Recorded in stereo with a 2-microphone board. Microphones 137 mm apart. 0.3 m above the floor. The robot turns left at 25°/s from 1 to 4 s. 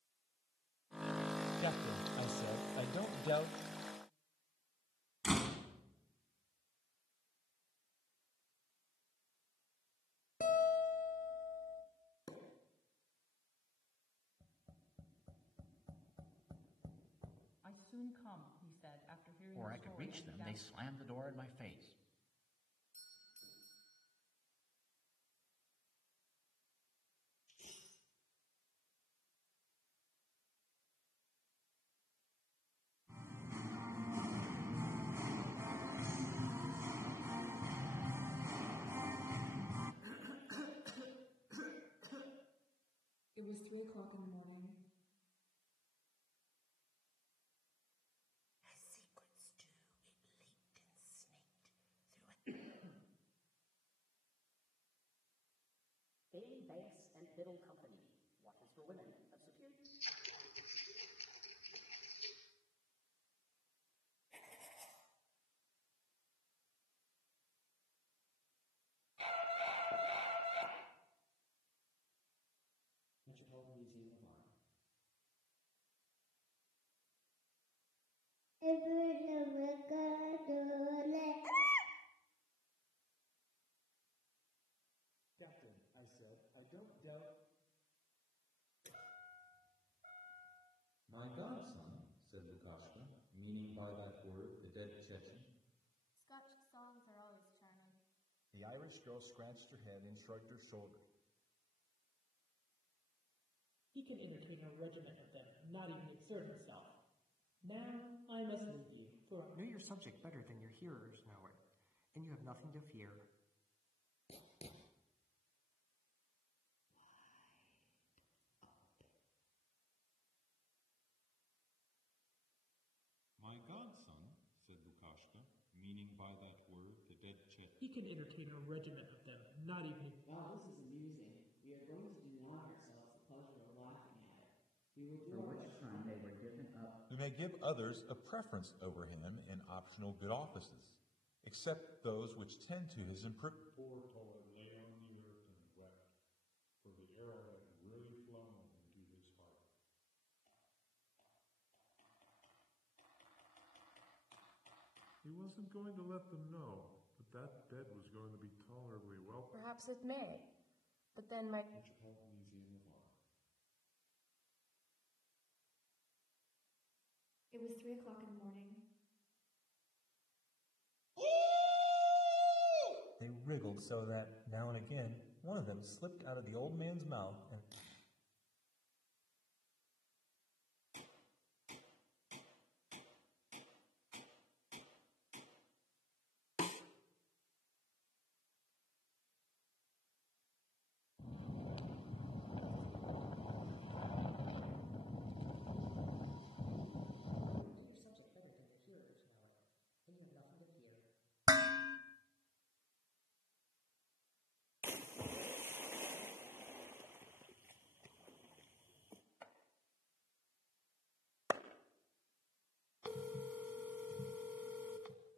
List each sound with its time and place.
1.6 s a man speaking: 110° left, 1.2 m; by 3.5 s 60° left, 1.2 m
5.2 s a door slam: centre (ahead or behind), 2 m
10.4 s a guitar: 75° left (ahead or behind), 4 m
12.3 s a pop: 30° left (ahead or behind), 3.5 m
14.4 s tapping: 30° right (ahead or behind), 1.8 m
17.6 s a woman speaking: 10° left (ahead or behind), 2 m
19.6 s a man speaking: 5° right (ahead or behind), 2.0 m
22.9 s a doorbell: 55° right (ahead or behind), 9 m
27.5 s a dropped coin: 65° left (ahead or behind), 2 m
33.1 s singing: 15° right (ahead or behind), 1.5 m
40.0 s a cough: 25° right (ahead or behind), 3.5 m
43.4 s a woman speaking: 40° left (ahead or behind), 6 m
48.6 s whispering: 5° left (ahead or behind), 1.3 m
52.5 s a cough: 80° right, 5 m
56.3 s a woman speaking: 15° right (ahead or behind), 10 m
59.9 s scissors: 50° left (ahead or behind), 1.8 m
64.3 s writing: centre (ahead or behind), 4.5 m
69.2 s a scream: 45° right (ahead or behind), 6 m
73.3 s a man speaking: 55° left (ahead or behind), 6.5 m
78.6 s singing: 70° right (ahead or behind), 3.5 m
81.4 s a baby crying: 15° left (ahead or behind), 1.8 m
85.4 s a man speaking: 30° left (ahead or behind), 6.5 m
88.8 s a chime: 70° right (ahead or behind), 3.5 m
91.1 s a man speaking: 30° right (ahead or behind), 5 m
96.2 s a woman speaking: 30° left (ahead or behind), 2.5 m
98.5 s a man speaking: 30° right (ahead or behind), 1.5 m
104.0 s a woman speaking: 35° right (ahead or behind), 6 m
109.5 s a man speaking: 15° right (ahead or behind), 2.5 m
114.3 s writing: 50° left (ahead or behind), 3 m
116.9 s whispering: 70° left (ahead or behind), 3 m
123.4 s a man speaking: 60° right (ahead or behind), 2 m
127.8 s a woman speaking: 40° right (ahead or behind), 3 m
130.3 s a woman speaking: 55° left (ahead or behind), 7 m
135.3 s a man speaking: 15° right (ahead or behind), 5 m
137.1 s a man speaking: 35° left (ahead or behind), 1.2 m
143.6 s a man speaking: 65° left (ahead or behind), 7.5 m
150.5 s typing on a keyboard: 70° left (ahead or behind), 8 m
155.2 s a man speaking: 15° right (ahead or behind), 3 m
159.5 s a woman speaking: 25° right (ahead or behind), 1.2 m
161.7 s a man speaking: 75° left (ahead or behind), 6.5 m
167.5 s a woman speaking: centre (ahead or behind), 7.5 m
171.2 s a shout: 50° right (ahead or behind), 2.5 m
173.2 s a man speaking: 30° left (ahead or behind), 1.6 m
177.7 s a camera shutter: 55° right (ahead or behind), 7.5 m
180.9 s a gunshot: 65° right (ahead or behind), 1.8 m
186.6 s a snare drum: 65° left (ahead or behind), 0.9 m
191.2 s snoring: 45° left (ahead or behind), 1.9 m
197.7 s a man speaking: 40° left (ahead or behind), 6 m
201.5 s dishes clattering: 30° right (ahead or behind), 0.8 m
204.8 s a splash: 15° right (ahead or behind), 1.2 m
209.4 s chopping: 15° left (ahead or behind), 1.8 m
211.5 s a clap: 25° right (ahead or behind), 0.7 m
213.1 s a phone ringing: 15° right (ahead or behind), 1.5 m